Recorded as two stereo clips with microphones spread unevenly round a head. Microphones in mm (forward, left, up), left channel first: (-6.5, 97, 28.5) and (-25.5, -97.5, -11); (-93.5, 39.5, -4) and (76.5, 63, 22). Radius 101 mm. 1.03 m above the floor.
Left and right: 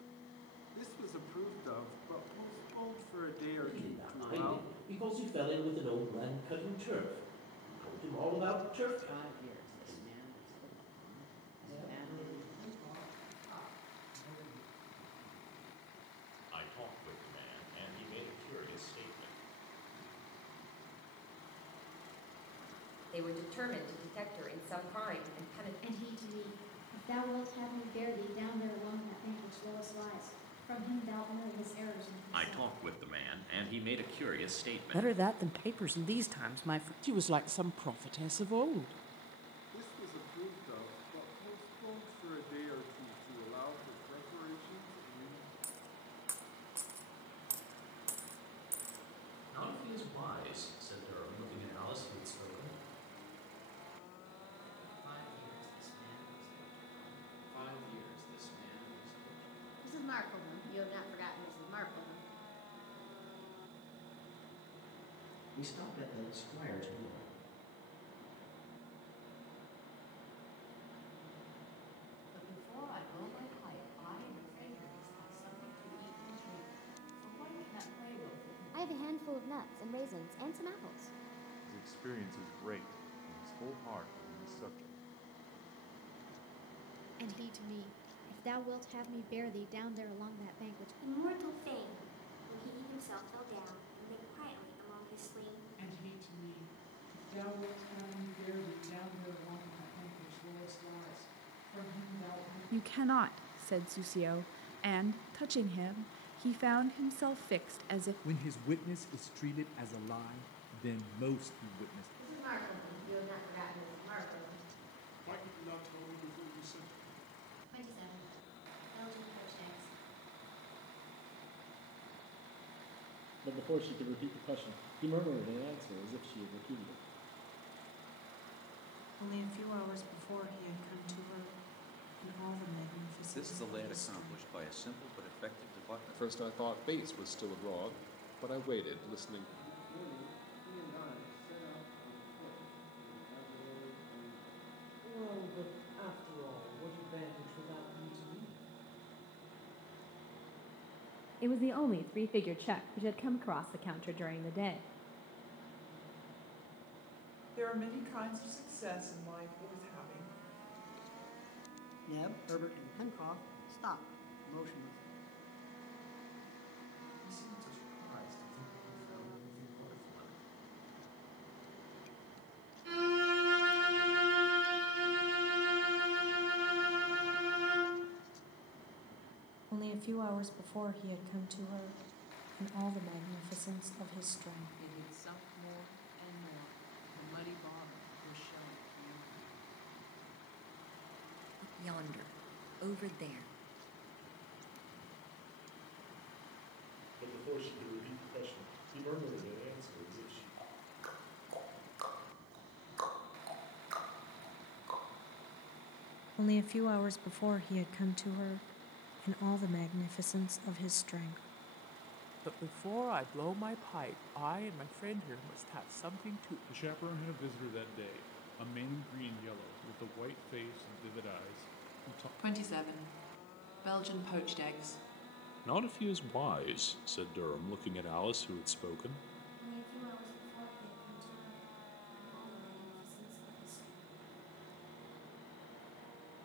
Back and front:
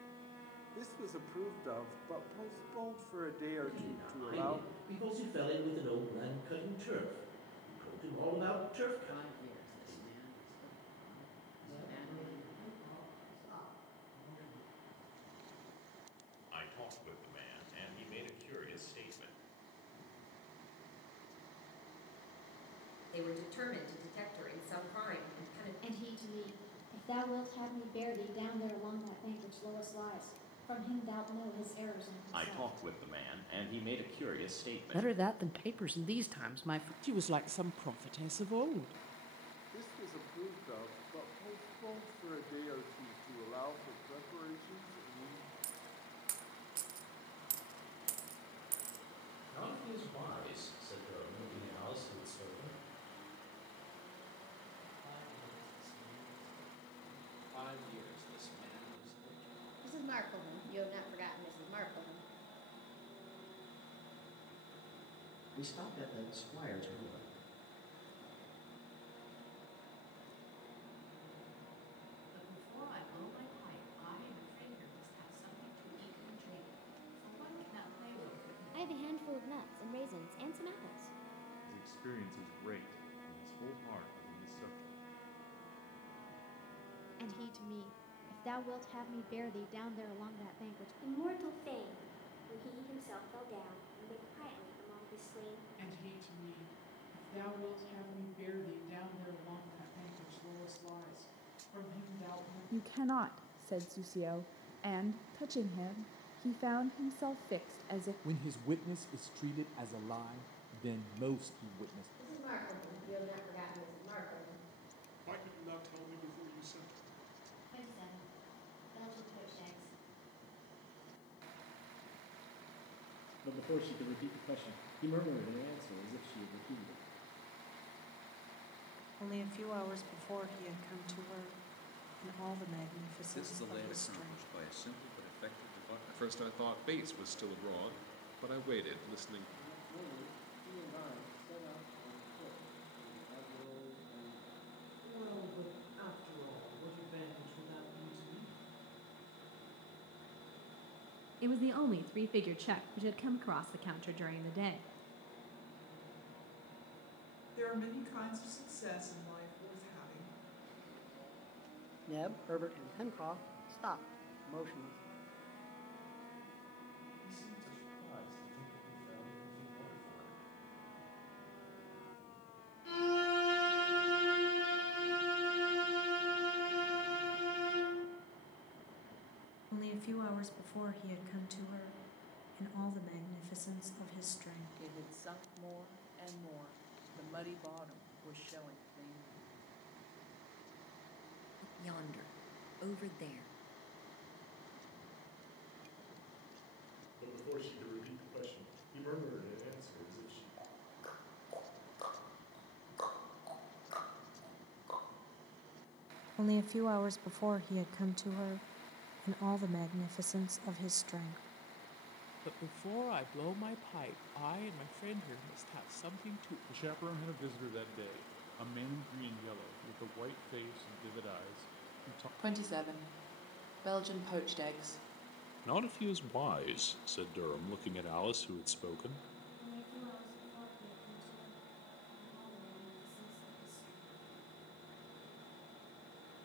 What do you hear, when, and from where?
0.8 s a man speaking: 85° left, 2.5 m
3.6 s a man speaking: 35° right, 4 m
9.1 s a man speaking: 140° right, 2.5 m
11.6 s a man speaking: 130° right, 8 m
16.5 s a man speaking: 150° left, 5 m
23.1 s a woman speaking: 170° left, 6 m
25.8 s a woman speaking: 130° left, 3.5 m
32.3 s a man speaking: 65° right, 2.0 m
34.9 s a woman speaking: 80° right, 0.8 m
37.0 s a woman speaking: 50° right, 0.5 m
39.7 s a man speaking: 120° left, 2.0 m
45.6 s a dropped coin: 10° right, 1.1 m
49.5 s a man speaking: 100° right, 5.5 m
55.0 s a man speaking: 65° right, 6 m
57.5 s a man speaking: 125° left, 8 m
59.8 s a woman speaking: 50° left, 2 m
65.5 s a man speaking: 125° left, 8 m
72.3 s a woman speaking: 10° left, 7.5 m
78.7 s a woman speaking: 45° right, 0.7 m
81.7 s a man speaking: 175° left, 1.2 m
87.2 s a woman speaking: 95° right, 0.8 m
91.0 s a woman speaking: 85° right, 3.5 m
95.8 s a woman speaking: 140° left, 7 m
102.7 s a woman speaking: 65° right, 0.6 m
108.2 s a man speaking: 70° left, 0.6 m
112.2 s a woman speaking: 110° right, 5.5 m
115.3 s a man speaking: 40° left, 3 m
117.7 s a woman speaking: 110° right, 5.5 m
123.4 s a man speaking: 150° right, 1.9 m
129.2 s a woman speaking: 105° left, 2.5 m
133.3 s a man speaking: 175° left, 1.8 m
136.1 s a man speaking: 10° left, 1.5 m
139.6 s a man speaking: 130° left, 2.5 m
145.0 s a woman speaking: 20° right, 3.5 m
151.4 s a woman speaking: straight ahead, 0.7 m
157.6 s a woman speaking: straight behind, 5 m
162.1 s a man speaking: 90° left, 1.4 m
167.2 s a man speaking: 85° right, 5.5 m
172.8 s a violin: 130° right, 8.5 m
179.7 s a woman speaking: 160° right, 1.9 m
184.8 s a woman speaking: 85° left, 2.5 m
191.6 s a woman speaking: 130° right, 1.3 m
197.2 s a man speaking: 145° right, 5 m
200.6 s ticking: 100° right, 4.5 m
206.4 s a woman speaking: 75° left, 0.6 m
212.4 s a woman speaking: 160° right, 0.6 m
216.7 s a man speaking: 50° left, 0.8 m
222.4 s a woman speaking: 75° left, 2 m
225.7 s a man speaking: 150° left, 0.7 m
229.6 s a woman speaking: 80° right, 8 m